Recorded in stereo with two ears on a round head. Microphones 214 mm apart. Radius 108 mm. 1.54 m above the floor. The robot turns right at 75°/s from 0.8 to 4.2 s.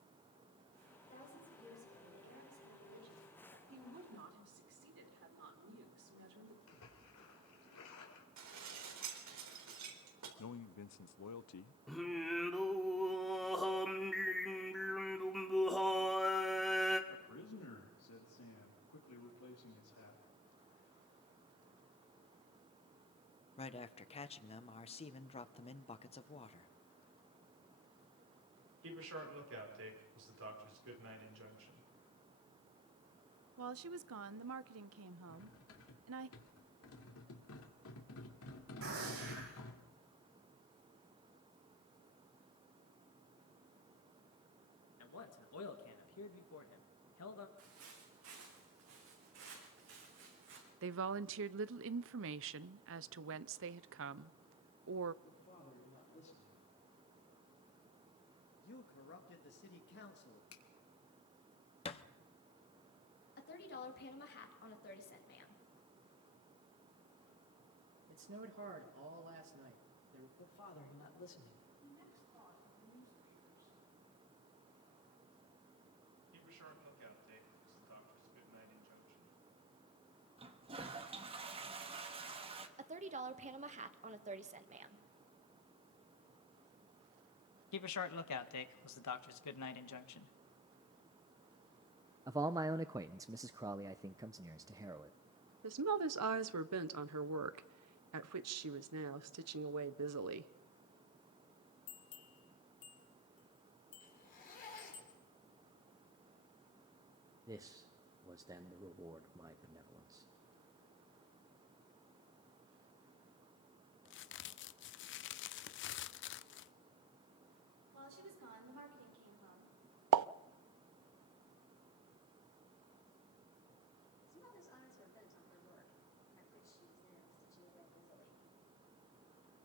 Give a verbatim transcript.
Thousands of years ago, the Arabs had religion. He would not have succeeded had not Mewes measured the... Knowing Vincent's loyalty... A prisoner, said Sam, quickly replacing his hat. Right after catching them, our seamen dropped them in buckets of water. Keep a sharp lookout, Dick, was the doctor's goodnight injunction. While she was gone, the marketing came home, and I... And what? An oil can appeared before him, held up... They volunteered little information as to whence they had come, or... Father, you're not listening. You corrupted the city council. A thirty dollar Panama hat on a thirty cent man. It snowed hard all last night. They were... But Father, you're not listening. The next thought of the newspapers. Keep a sharp lookout, Dick, was the doctor's goodnight injunction. A thirty dollar Panama hat on a thirty cent man. Keep a sharp lookout, Dick, was the doctor's goodnight injunction. Of all my own acquaintance, Missus Crawley, I think, comes nearest to heroin. His mother's eyes were bent on her work, at which she was now stitching away busily. This was then the reward of my benevolence. While she was gone, the marketing came home. His mother's eyes were bent on her work, at which she was now stitching away busily.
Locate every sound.
1.1 s a woman speaking: 145° left, 8 m; by 3.6 s 25° right, 8 m
3.7 s a woman speaking: 155° right, 4 m; by 6.6 s 115° right, 4 m
6.7 s a splash: 70° left (ahead or behind), 4 m
8.4 s dishes clattering: 80° right, 4 m
10.4 s a man speaking: 70° left (ahead or behind), 0.6 m
11.9 s singing: centre (ahead or behind), 1.8 m
17.1 s a man speaking: 70° left (ahead or behind), 4 m
23.6 s a man speaking: 25° left (ahead or behind), 1.3 m
28.8 s a man speaking: 55° right (ahead or behind), 5.5 m
33.6 s a woman speaking: 65° right (ahead or behind), 0.9 m
35.3 s cutlery clinking: 65° left (ahead or behind), 2.5 m
38.8 s a gunshot: 60° right (ahead or behind), 10 m
45.0 s a man speaking: 65° left (ahead or behind), 2 m
47.6 s footsteps: 60° right (ahead or behind), 8 m; by 50.7 s 50° right (ahead or behind), 7 m
50.8 s a woman speaking: 55° right (ahead or behind), 0.6 m
55.2 s a man speaking: 30° left (ahead or behind), 4 m
58.6 s a man speaking: 45° left (ahead or behind), 2.5 m
60.5 s a finger snap: 70° left (ahead or behind), 3 m
61.9 s a thud: 25° left (ahead or behind), 1.1 m
63.4 s a woman speaking: 40° left (ahead or behind), 3 m
68.1 s a man speaking: 55° right (ahead or behind), 2.5 m
70.4 s a man speaking: 80° left, 5.5 m
71.8 s a woman speaking: 15° right (ahead or behind), 9 m
76.3 s a man speaking: 85° right, 7 m
80.4 s a toilet flushing: 25° right (ahead or behind), 1.4 m
82.8 s a woman speaking: 30° right (ahead or behind), 1.5 m
87.7 s a man speaking: 80° left, 1.6 m
92.3 s a man speaking: 15° right (ahead or behind), 0.5 m
95.6 s a woman speaking: 65° right (ahead or behind), 1.0 m
101.9 s a bell: 65° left (ahead or behind), 3 m
104.0 s a zipper: 35° left (ahead or behind), 4.5 m
107.5 s a man speaking: 15° right (ahead or behind), 0.9 m
114.0 s a crack: 50° left (ahead or behind), 0.6 m
117.9 s a woman speaking: 70° right (ahead or behind), 5 m
120.1 s a pop: 80° right, 0.5 m
124.2 s a woman speaking: 15° left (ahead or behind), 4.5 m